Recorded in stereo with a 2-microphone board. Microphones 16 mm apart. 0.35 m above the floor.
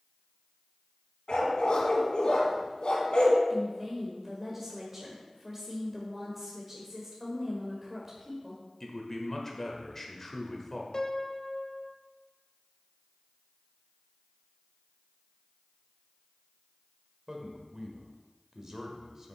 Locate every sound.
1.3 s a dog barking: 70° left (ahead or behind), 1.3 m
3.5 s a woman speaking: 15° right (ahead or behind), 1.1 m
8.8 s a man speaking: 25° left (ahead or behind), 0.9 m
10.9 s a piano: 50° left (ahead or behind), 0.6 m
17.3 s a man speaking: 25° right (ahead or behind), 0.9 m